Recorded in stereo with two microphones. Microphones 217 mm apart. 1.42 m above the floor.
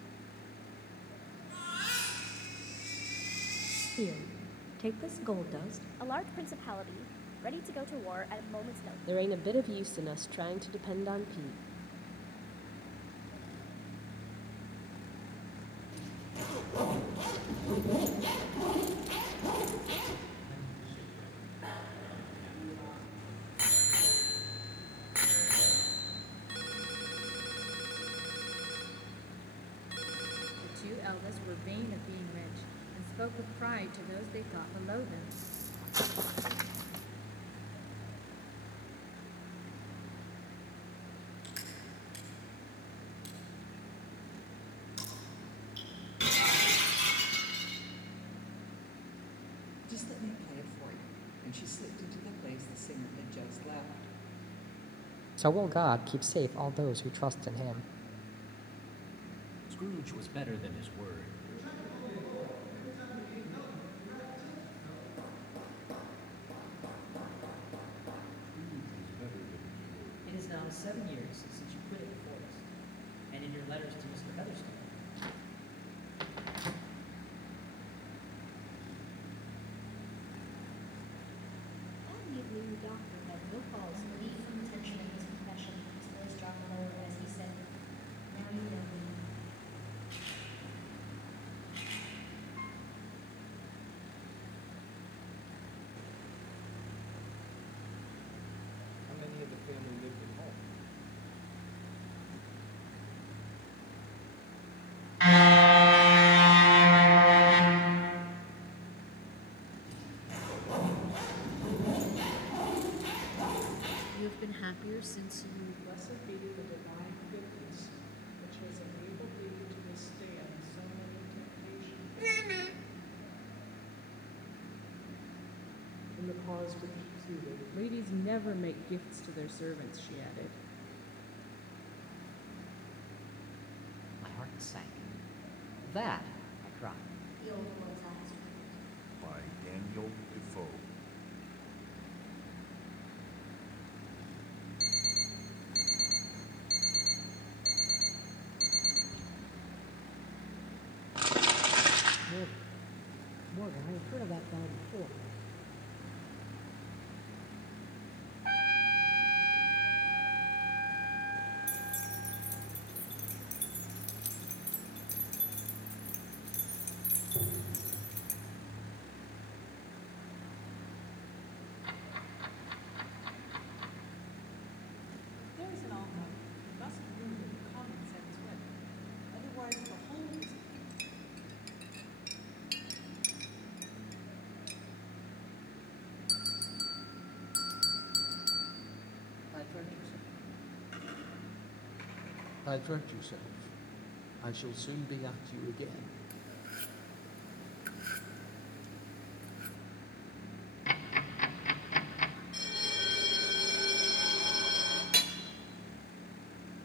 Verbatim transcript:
Here, take this gold dust. A large principality, ready to go to war at a moment's notice. There ain't a bit of use in us trying to depend on Pete. The two eldest were vain of being rich, and spoke with pride to those they thought below them. Just let me play it for you. And she slipped into the place the singer had just left. So will God keep safe all those who trust in him. Scrooge was better than his word. It is now seven years since you quitted the forest, and in your letters to Mister Featherstone, Doctor had no cause to leave from attention in his confession his voice dropped lower as he said, "Now you know me." How many of the family lived at home? Happier since you... Blessed be the divine goodness, which has enabled thee to withstand so many temptations. And the pause was suited. Ladies never make gifts to their servants, she added. My heart sank. That, I cried. The old one's eyes. By Daniel Defoe. Morgan, I have heard of that guy before. There's an all-night. You must rule it in common sense way. Otherwise, the whole is Divert yourself. I shall soon be at you again.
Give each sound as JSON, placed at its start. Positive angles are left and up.
{"t": 1.5, "sound": "a baby crying", "side_deg": 60, "distance_m": 5.0}
{"t": 4.0, "sound": "a woman speaking", "side_deg": 5, "distance_m": 1.2}
{"t": 6.0, "sound": "a woman speaking", "side_deg": 10, "distance_m": 0.6}
{"t": 9.1, "sound": "a woman speaking", "side_deg": -20, "distance_m": 0.5}
{"t": 15.9, "sound": "a zipper", "side_deg": 30, "distance_m": 2.5}
{"t": 20.3, "sound": "a man speaking", "side_deg": 70, "distance_m": 8.5}
{"t": 21.6, "sound": "a bicycle bell", "side_deg": -10, "distance_m": 3.0}
{"t": 26.5, "sound": "a ringtone", "side_deg": -70, "distance_m": 4.0}
{"t": 30.6, "sound": "a woman speaking", "side_deg": -50, "distance_m": 1.1}
{"t": 35.3, "sound": "an explosion", "side_deg": -15, "distance_m": 0.5}
{"t": 41.4, "sound": "crushing", "side_deg": 50, "distance_m": 7.5}
{"t": 46.2, "sound": "breaking glass", "side_deg": 65, "distance_m": 3.0}
{"t": 49.8, "sound": "a woman speaking", "side_deg": 40, "distance_m": 2.5}
{"t": 55.4, "sound": "a man speaking", "side_deg": -20, "distance_m": 0.6}
{"t": 59.7, "sound": "a man speaking", "side_deg": 0, "distance_m": 1.7}
{"t": 61.4, "sound": "a man speaking", "side_deg": 75, "distance_m": 10.0}
{"t": 65.2, "sound": "tapping", "side_deg": 45, "distance_m": 10.0}
{"t": 68.4, "sound": "a man speaking", "side_deg": -10, "distance_m": 2.0}
{"t": 70.3, "sound": "a man speaking", "side_deg": 45, "distance_m": 3.0}
{"t": 75.2, "sound": "a cupboard door", "side_deg": -20, "distance_m": 0.9}
{"t": 82.1, "sound": "a woman speaking", "side_deg": 30, "distance_m": 2.5}
{"t": 83.9, "sound": "a woman speaking", "side_deg": 35, "distance_m": 7.5}
{"t": 90.1, "sound": "a camera shutter", "side_deg": 85, "distance_m": 7.0}
{"t": 92.6, "sound": "a piano", "side_deg": -15, "distance_m": 2.0}
{"t": 99.1, "sound": "a man speaking", "side_deg": -25, "distance_m": 1.7}
{"t": 105.2, "sound": "a car horn", "side_deg": 70, "distance_m": 4.0}
{"t": 109.9, "sound": "a zipper", "side_deg": 30, "distance_m": 6.5}
{"t": 114.1, "sound": "a woman speaking", "side_deg": 80, "distance_m": 0.7}
{"t": 115.8, "sound": "a woman speaking", "side_deg": 60, "distance_m": 4.0}
{"t": 122.2, "sound": "a child speaking", "side_deg": -50, "distance_m": 0.7}
{"t": 126.2, "sound": "a woman speaking", "side_deg": -20, "distance_m": 2.5}
{"t": 127.7, "sound": "a woman speaking", "side_deg": 55, "distance_m": 0.5}
{"t": 134.2, "sound": "a man speaking", "side_deg": 5, "distance_m": 1.3}
{"t": 137.4, "sound": "a woman speaking", "side_deg": 85, "distance_m": 6.5}
{"t": 139.2, "sound": "a man speaking", "side_deg": -10, "distance_m": 1.2}
{"t": 144.8, "sound": "an alarm clock", "side_deg": 40, "distance_m": 1.1}
{"t": 149.1, "sound": "crumpling", "side_deg": -20, "distance_m": 1.6}
{"t": 152.3, "sound": "a man speaking", "side_deg": 15, "distance_m": 0.9}
{"t": 158.4, "sound": "a trumpet", "side_deg": -45, "distance_m": 0.8}
{"t": 161.7, "sound": "keys jangling", "side_deg": 55, "distance_m": 2.5}
{"t": 167.3, "sound": "tapping", "side_deg": 50, "distance_m": 5.5}
{"t": 171.8, "sound": "ticking", "side_deg": -25, "distance_m": 1.5}
{"t": 175.4, "sound": "a woman speaking", "side_deg": 30, "distance_m": 5.0}
{"t": 179.7, "sound": "a clink", "side_deg": -40, "distance_m": 1.0}
{"t": 186.3, "sound": "a bell", "side_deg": 85, "distance_m": 0.9}
{"t": 189.5, "sound": "a man speaking", "side_deg": 20, "distance_m": 4.0}
{"t": 190.9, "sound": "typing on a keyboard", "side_deg": 50, "distance_m": 9.5}
{"t": 192.7, "sound": "a man speaking", "side_deg": 20, "distance_m": 1.1}
{"t": 196.3, "sound": "cutlery clinking", "side_deg": -40, "distance_m": 1.0}
{"t": 200.9, "sound": "ticking", "side_deg": 35, "distance_m": 0.6}
{"t": 202.5, "sound": "a bell", "side_deg": 60, "distance_m": 3.0}
{"t": 205.1, "sound": "hammering", "side_deg": -45, "distance_m": 1.1}